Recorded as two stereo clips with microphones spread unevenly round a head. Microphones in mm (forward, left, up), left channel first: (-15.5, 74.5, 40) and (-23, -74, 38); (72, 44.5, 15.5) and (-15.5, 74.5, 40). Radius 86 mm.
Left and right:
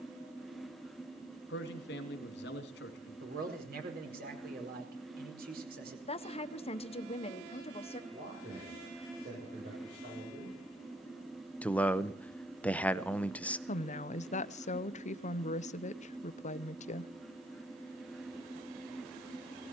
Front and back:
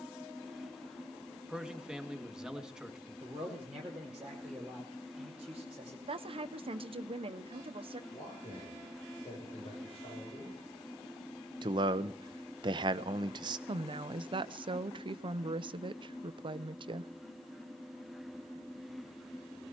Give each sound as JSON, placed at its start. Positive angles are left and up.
{"t": 1.5, "sound": "a man speaking", "azimuth_deg": 75, "distance_m": 2.5}
{"t": 3.2, "sound": "a man speaking", "azimuth_deg": -115, "distance_m": 4.5}
{"t": 6.1, "sound": "a woman speaking", "azimuth_deg": 135, "distance_m": 1.1}
{"t": 8.1, "sound": "a man speaking", "azimuth_deg": -55, "distance_m": 9.0}
{"t": 11.6, "sound": "a man speaking", "azimuth_deg": 165, "distance_m": 0.7}
{"t": 13.7, "sound": "a woman speaking", "azimuth_deg": 130, "distance_m": 0.7}